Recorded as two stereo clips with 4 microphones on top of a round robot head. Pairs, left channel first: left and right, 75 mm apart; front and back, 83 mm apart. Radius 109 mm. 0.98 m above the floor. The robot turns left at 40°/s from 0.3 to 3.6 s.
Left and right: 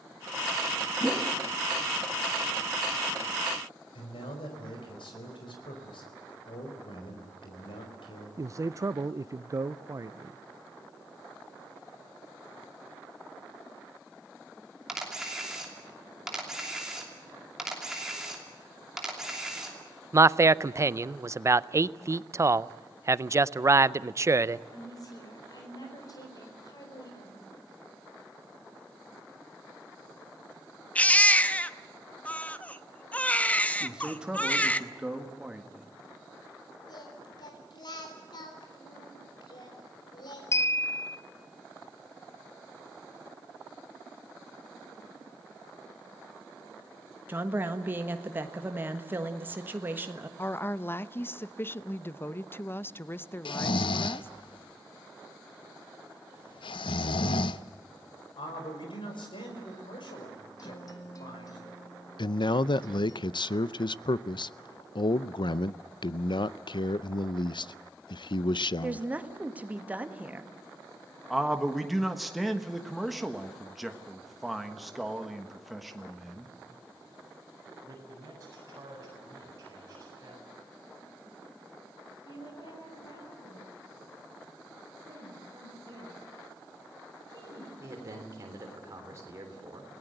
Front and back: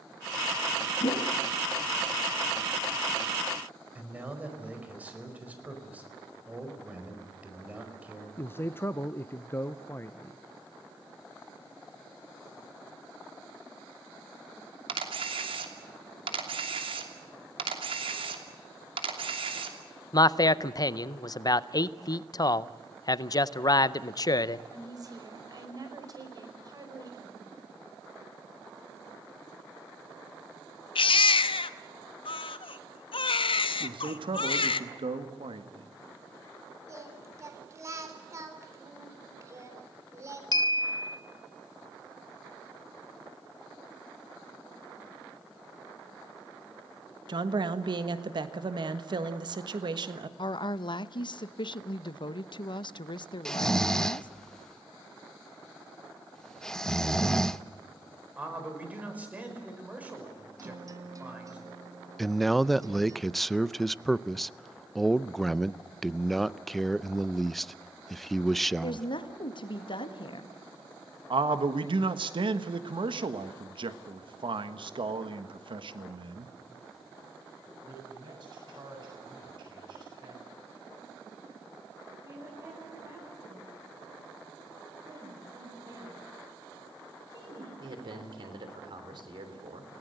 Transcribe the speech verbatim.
And now that Rick has served his purpose, old Raymond did not care. You'll save trouble if you go quietly. My fair companion was about eight feet tall, having just arrived at maturity. You'll save trouble if you go quietly. John Brown being at the beck of a man filling the situation. Are our lackeys sufficiently devoted to us to risk their lives for us? Ah, but we do not stand to a commercial, objected Klein. And now that Lake had served his purpose, old Grammont did not care in the least if he was shot. There's nothing to be done here. Ah, but we do not stand for the commercial life, objected fine, scholarly, and professional men. He had been candidate for Congress the year before,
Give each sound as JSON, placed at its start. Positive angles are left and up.
{"t": 1.0, "sound": "a whoosh", "azimuth_deg": 0, "distance_m": 2.0}
{"t": 4.0, "sound": "a man speaking", "azimuth_deg": 105, "distance_m": 5.0}
{"t": 8.4, "sound": "a man speaking", "azimuth_deg": -55, "distance_m": 0.6}
{"t": 14.9, "sound": "a camera shutter", "azimuth_deg": -175, "distance_m": 3.0}
{"t": 20.1, "sound": "a man speaking", "azimuth_deg": -40, "distance_m": 0.7}
{"t": 24.7, "sound": "a woman speaking", "azimuth_deg": 135, "distance_m": 5.0}
{"t": 30.9, "sound": "a baby crying", "azimuth_deg": 20, "distance_m": 0.9}
{"t": 33.8, "sound": "a man speaking", "azimuth_deg": -170, "distance_m": 1.7}
{"t": 36.9, "sound": "singing", "azimuth_deg": 125, "distance_m": 4.0}
{"t": 40.5, "sound": "a clink", "azimuth_deg": 40, "distance_m": 1.4}
{"t": 47.3, "sound": "a woman speaking", "azimuth_deg": -155, "distance_m": 1.5}
{"t": 50.4, "sound": "a woman speaking", "azimuth_deg": 30, "distance_m": 0.8}
{"t": 53.5, "sound": "snoring", "azimuth_deg": 80, "distance_m": 0.5}
{"t": 58.4, "sound": "a man speaking", "azimuth_deg": 105, "distance_m": 6.0}
{"t": 60.6, "sound": "a guitar", "azimuth_deg": 130, "distance_m": 2.0}
{"t": 62.2, "sound": "a man speaking", "azimuth_deg": 85, "distance_m": 0.6}
{"t": 68.8, "sound": "a woman speaking", "azimuth_deg": -20, "distance_m": 1.9}
{"t": 71.3, "sound": "a man speaking", "azimuth_deg": 180, "distance_m": 1.5}
{"t": 77.8, "sound": "a man speaking", "azimuth_deg": -140, "distance_m": 8.0}
{"t": 82.2, "sound": "a woman speaking", "azimuth_deg": 125, "distance_m": 8.5}
{"t": 85.0, "sound": "a woman speaking", "azimuth_deg": -130, "distance_m": 6.5}
{"t": 87.8, "sound": "a man speaking", "azimuth_deg": -145, "distance_m": 4.0}